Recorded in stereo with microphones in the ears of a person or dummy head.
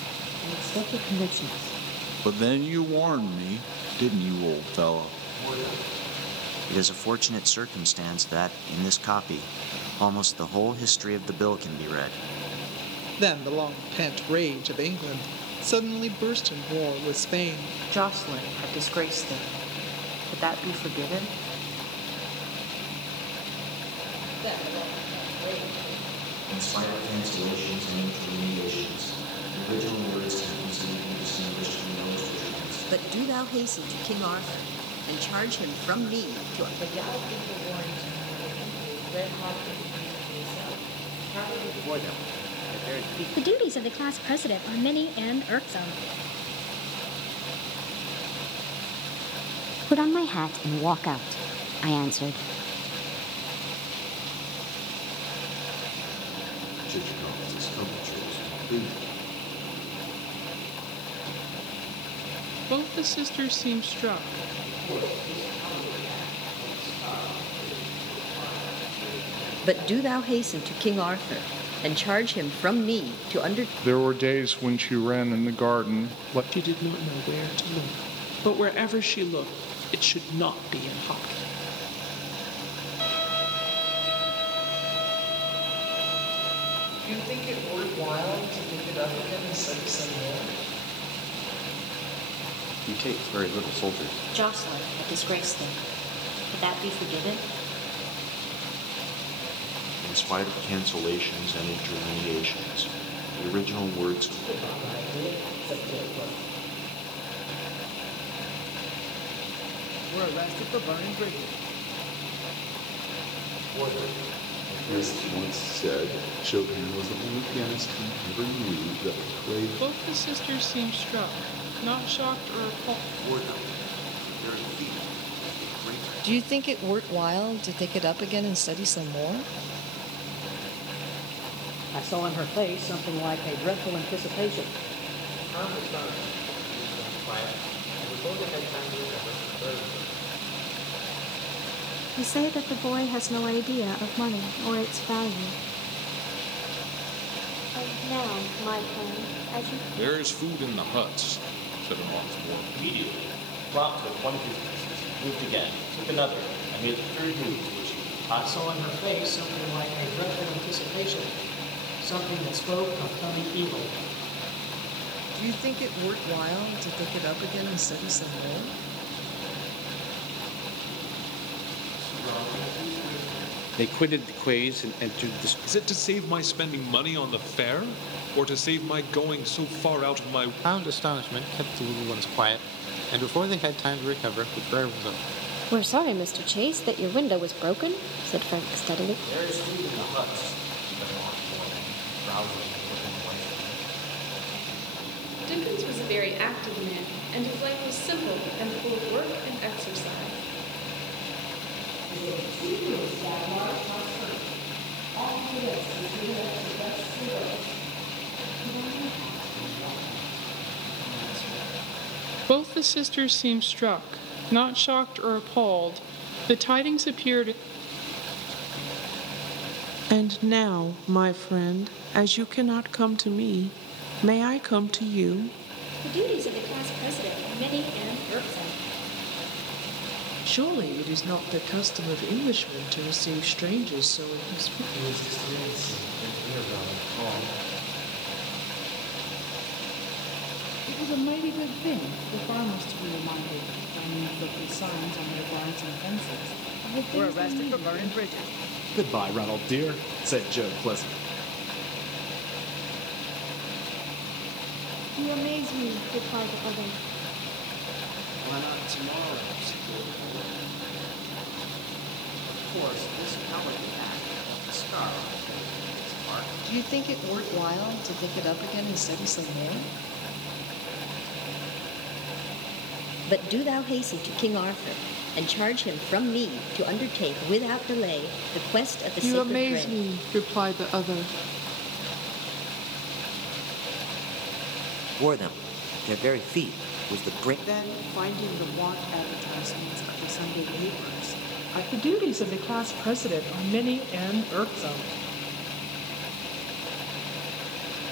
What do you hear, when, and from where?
0.4 s a woman speaking: 45° right (ahead or behind), 1.6 m; by 2.1 s 65° left (ahead or behind), 1.4 m
2.2 s a man speaking: 55° right (ahead or behind), 1.0 m
5.2 s a man speaking: 75° right (ahead or behind), 9 m
6.7 s a man speaking: 70° right (ahead or behind), 0.6 m
13.2 s a woman speaking: 25° right (ahead or behind), 0.7 m
17.9 s a woman speaking: 20° right (ahead or behind), 1.9 m
24.4 s a woman speaking: 25° right (ahead or behind), 6 m
26.5 s a man speaking: 60° right (ahead or behind), 8 m
32.9 s a woman speaking: 85° right, 1.9 m
36.8 s a woman speaking: 5° right (ahead or behind), 5.5 m
41.8 s a man speaking: 5° right (ahead or behind), 2.5 m
43.4 s a woman speaking: 50° left (ahead or behind), 0.7 m
49.9 s a woman speaking: 5° left (ahead or behind), 0.6 m
56.9 s a man speaking: 60° left (ahead or behind), 3 m
62.7 s a woman speaking: 40° right (ahead or behind), 0.7 m
64.6 s a man speaking: 20° right (ahead or behind), 10 m
69.6 s a woman speaking: centre (ahead or behind), 1.0 m
73.8 s a man speaking: 5° right (ahead or behind), 0.6 m
76.5 s a woman speaking: 45° left (ahead or behind), 1.5 m
83.0 s a violin: 5° left (ahead or behind), 3 m
87.0 s a woman speaking: centre (ahead or behind), 9.5 m
92.9 s a man speaking: 5° left (ahead or behind), 2.5 m
94.3 s a woman speaking: 40° right (ahead or behind), 3 m
100.0 s a man speaking: 5° left (ahead or behind), 3 m
104.5 s a man speaking: 15° right (ahead or behind), 7 m
110.1 s a man speaking: 40° left (ahead or behind), 1.2 m
113.6 s a man speaking: 35° right (ahead or behind), 6.5 m
114.9 s a man speaking: 5° right (ahead or behind), 3.5 m
119.8 s a woman speaking: 35° right (ahead or behind), 1.1 m
123.1 s a man speaking: 90° right, 2.5 m
126.2 s a woman speaking: 35° right (ahead or behind), 0.7 m
131.9 s a man speaking: 10° left (ahead or behind), 1.3 m
135.5 s a man speaking: 15° left (ahead or behind), 5 m
142.2 s a woman speaking: 15° left (ahead or behind), 0.8 m
147.8 s a woman speaking: 10° left (ahead or behind), 3 m
150.0 s a man speaking: 50° right (ahead or behind), 1.5 m
152.8 s a man speaking: 15° right (ahead or behind), 5.5 m
158.4 s a man speaking: 25° left (ahead or behind), 4.5 m
165.3 s a woman speaking: 60° right (ahead or behind), 1.2 m
171.9 s a man speaking: 50° right (ahead or behind), 9.5 m
173.8 s a man speaking: 35° left (ahead or behind), 0.8 m
175.7 s a man speaking: 60° left (ahead or behind), 1.2 m
180.6 s a man speaking: 25° right (ahead or behind), 0.6 m
185.7 s a woman speaking: 30° right (ahead or behind), 0.9 m
189.2 s a man speaking: 35° right (ahead or behind), 6 m
195.5 s a woman speaking: 40° right (ahead or behind), 4.5 m
202.1 s a woman speaking: 25° right (ahead or behind), 8.5 m
208.6 s a woman speaking: 30° right (ahead or behind), 8 m
212.5 s a woman speaking: 35° right (ahead or behind), 0.8 m
220.1 s a woman speaking: 55° right (ahead or behind), 0.7 m
226.0 s a woman speaking: 35° right (ahead or behind), 3.5 m
230.5 s a woman speaking: 55° right (ahead or behind), 2 m
234.9 s a man speaking: 30° right (ahead or behind), 5.5 m
240.9 s a woman speaking: 45° left (ahead or behind), 1.8 m
247.1 s a man speaking: 50° left (ahead or behind), 1.0 m
248.9 s a man speaking: 10° right (ahead or behind), 1.2 m
255.2 s a woman speaking: 35° right (ahead or behind), 1.8 m
258.4 s a man speaking: 50° right (ahead or behind), 2.5 m
262.5 s a man speaking: 75° right (ahead or behind), 3.5 m
266.6 s a woman speaking: 65° left (ahead or behind), 2 m
273.3 s a woman speaking: 40° left (ahead or behind), 1.5 m
279.2 s a woman speaking: 5° right (ahead or behind), 0.7 m
285.2 s a man speaking: 50° right (ahead or behind), 0.9 m
287.7 s a woman speaking: 55° left (ahead or behind), 2 m
291.9 s a woman speaking: 10° right (ahead or behind), 2.0 m